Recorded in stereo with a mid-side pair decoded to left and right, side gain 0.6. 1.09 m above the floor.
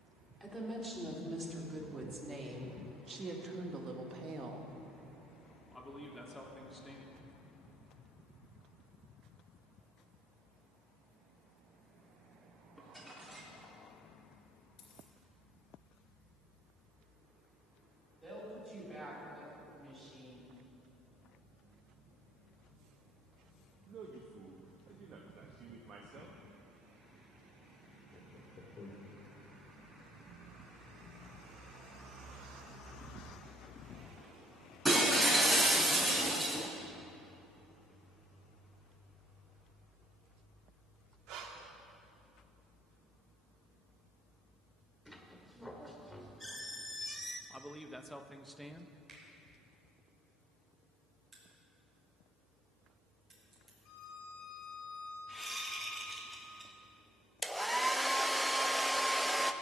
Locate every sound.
0.4 s a woman speaking: 10° right, 3.5 m; by 4.7 s 60° right, 1.7 m
5.7 s a man speaking: 10° left, 3 m
12.8 s crumpling: 5° left, 3.5 m
14.8 s a dropped coin: 70° left, 3.5 m
18.2 s a woman speaking: 10° right, 5.5 m
23.9 s a man speaking: 50° right, 1.3 m
28.1 s laughter: 40° left, 3.5 m
34.9 s breaking glass: 25° right, 5 m
41.3 s breathing: 60° right, 1.5 m
45.1 s a squeak: 5° left, 1.8 m
47.5 s a man speaking: straight ahead, 0.9 m
49.1 s a finger snap: 35° right, 4 m
51.3 s a crack: 30° right, 5.5 m
53.9 s a violin: 65° left, 3 m
55.3 s a whoosh: straight ahead, 2.5 m
57.4 s a hair dryer: 10° right, 0.7 m